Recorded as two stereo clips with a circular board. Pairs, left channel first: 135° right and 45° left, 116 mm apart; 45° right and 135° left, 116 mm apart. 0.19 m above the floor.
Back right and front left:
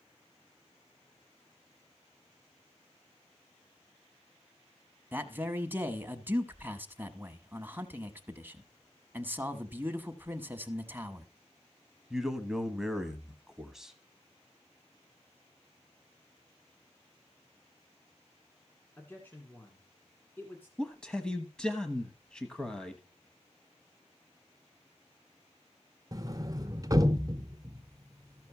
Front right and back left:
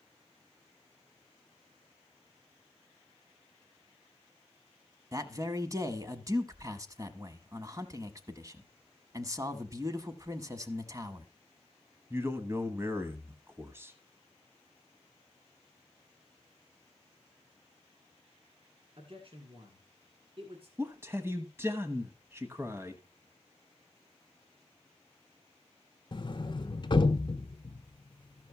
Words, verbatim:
That very day, a duke passed that way on a hunting expedition and saw the beautiful princess in the tower. You don't know Marion, of course. Objection one. It would... What have you done? She cried.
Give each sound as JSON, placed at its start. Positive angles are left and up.
{"t": 5.1, "sound": "a man speaking", "azimuth_deg": 105, "distance_m": 1.1}
{"t": 12.1, "sound": "a man speaking", "azimuth_deg": 125, "distance_m": 1.0}
{"t": 19.0, "sound": "a man speaking", "azimuth_deg": 155, "distance_m": 2.0}
{"t": 20.8, "sound": "a man speaking", "azimuth_deg": 155, "distance_m": 1.1}
{"t": 26.1, "sound": "a sliding door", "azimuth_deg": -5, "distance_m": 0.7}